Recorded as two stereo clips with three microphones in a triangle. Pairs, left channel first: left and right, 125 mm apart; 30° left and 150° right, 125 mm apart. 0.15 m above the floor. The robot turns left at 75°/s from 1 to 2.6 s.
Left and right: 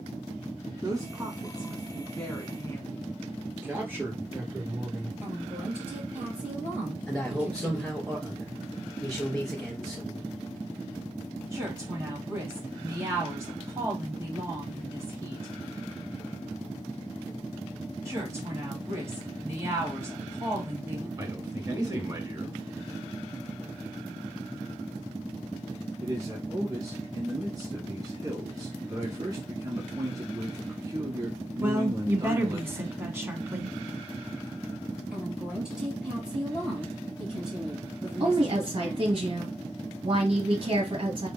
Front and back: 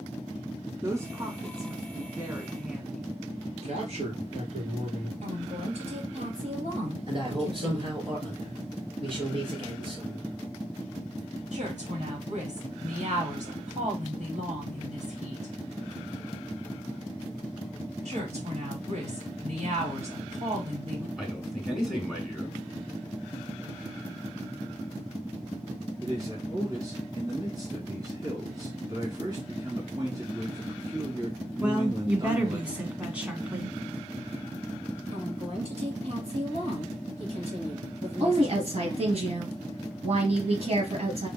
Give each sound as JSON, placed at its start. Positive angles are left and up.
{"t": 0.8, "sound": "a woman speaking", "azimuth_deg": -110, "distance_m": 1.3}
{"t": 3.6, "sound": "a man speaking", "azimuth_deg": -160, "distance_m": 3.0}
{"t": 5.2, "sound": "a woman speaking", "azimuth_deg": -165, "distance_m": 3.0}
{"t": 7.1, "sound": "a man speaking", "azimuth_deg": 175, "distance_m": 3.5}
{"t": 11.5, "sound": "a woman speaking", "azimuth_deg": -155, "distance_m": 3.0}
{"t": 18.1, "sound": "a woman speaking", "azimuth_deg": -155, "distance_m": 3.0}
{"t": 21.2, "sound": "a man speaking", "azimuth_deg": -65, "distance_m": 1.8}
{"t": 26.0, "sound": "a man speaking", "azimuth_deg": -120, "distance_m": 1.9}
{"t": 31.6, "sound": "a woman speaking", "azimuth_deg": -95, "distance_m": 1.2}
{"t": 35.1, "sound": "a woman speaking", "azimuth_deg": -175, "distance_m": 3.0}
{"t": 38.2, "sound": "a woman speaking", "azimuth_deg": -130, "distance_m": 2.5}